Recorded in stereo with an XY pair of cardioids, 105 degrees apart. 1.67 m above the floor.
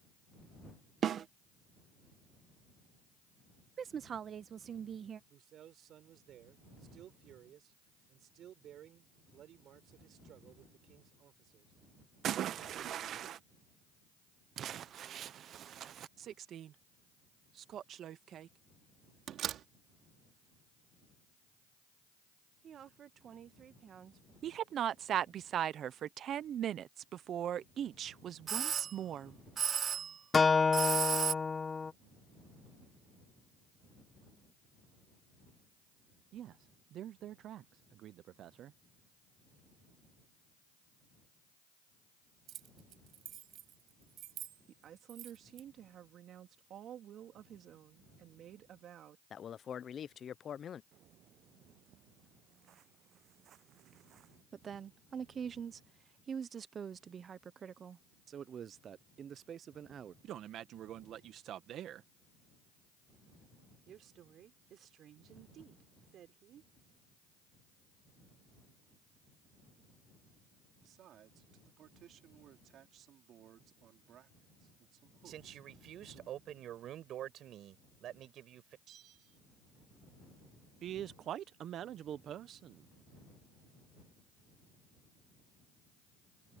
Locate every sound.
1.0 s a snare drum: 55° right
3.8 s a woman speaking: 50° right
5.3 s a man speaking: 70° right
12.2 s a splash: 65° right
14.6 s crumpling: 60° right
16.2 s a woman speaking: 65° right
19.3 s a door slam: 70° right
22.6 s a woman speaking: 55° right
24.4 s a woman speaking: 60° right
28.5 s a doorbell: 50° right
30.3 s a guitar: 30° left
36.3 s a man speaking: 70° right
42.5 s keys jangling: 70° right
44.7 s a woman speaking: 65° right
49.3 s a man speaking: 50° left
50.9 s footsteps: 70° right
54.5 s a woman speaking: 45° right
58.3 s a man speaking: 50° right
60.2 s a man speaking: 70° right
63.9 s a woman speaking: 65° right
70.8 s a man speaking: 70° right
75.2 s a man speaking: 70° right
78.9 s a bell: 65° right
80.8 s a man speaking: 65° right